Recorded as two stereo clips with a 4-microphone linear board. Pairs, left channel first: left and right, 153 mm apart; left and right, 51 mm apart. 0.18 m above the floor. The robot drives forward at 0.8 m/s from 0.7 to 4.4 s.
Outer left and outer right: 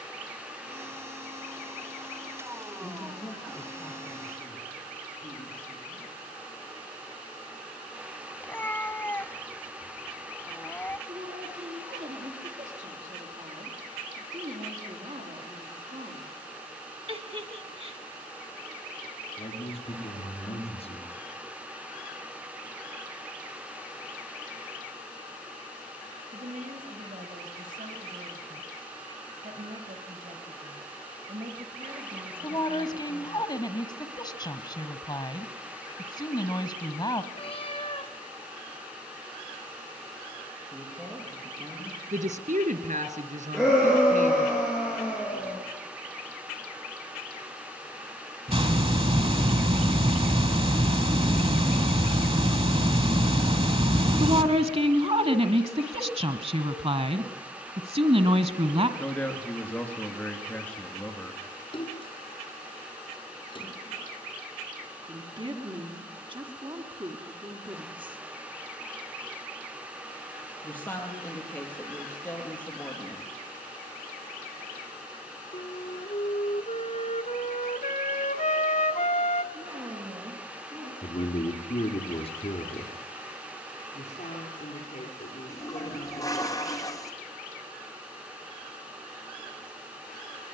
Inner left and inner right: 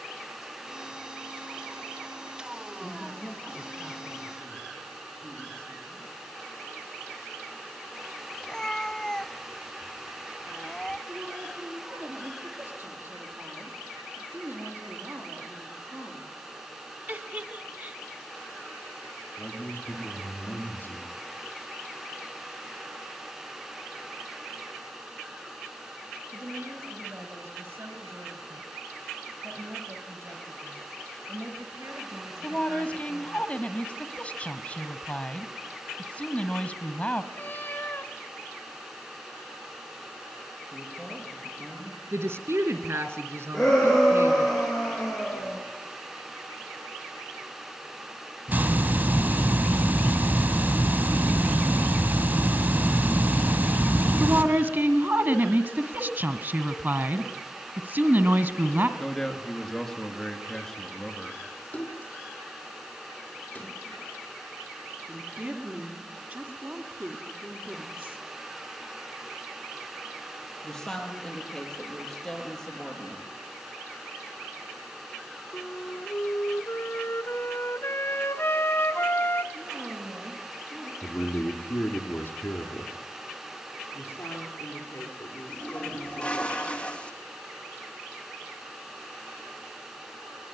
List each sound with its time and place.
2.8 s a man speaking: 15° left (ahead or behind), 8 m
8.4 s a cat meowing: 15° left (ahead or behind), 0.5 m
11.1 s a woman speaking: 50° right (ahead or behind), 7 m
17.1 s a giggle: 40° right (ahead or behind), 1.4 m
19.4 s a man speaking: 40° left (ahead or behind), 5.5 m
26.3 s a woman speaking: 60° right (ahead or behind), 2.5 m
32.4 s a woman speaking: 25° left (ahead or behind), 1.4 m
37.3 s a cat meowing: 35° left (ahead or behind), 2.5 m
40.7 s a man speaking: 20° right (ahead or behind), 6.5 m
42.1 s a woman speaking: 60° right (ahead or behind), 2.5 m
43.5 s a shout: centre (ahead or behind), 8 m
48.5 s a hiss: 40° right (ahead or behind), 2 m
54.2 s a woman speaking: 40° right (ahead or behind), 1.6 m
59.0 s a man speaking: 10° left (ahead or behind), 2.5 m
61.7 s a splash: 35° left (ahead or behind), 2.5 m
65.1 s a woman speaking: 35° right (ahead or behind), 1.7 m
70.6 s a woman speaking: 10° left (ahead or behind), 5.5 m
75.5 s a flute: 55° left (ahead or behind), 0.9 m
79.5 s a woman speaking: 35° right (ahead or behind), 6.5 m
81.0 s a man speaking: 40° left (ahead or behind), 2.5 m
83.9 s a woman speaking: 50° left (ahead or behind), 4 m
85.5 s a toilet flushing: 20° left (ahead or behind), 2 m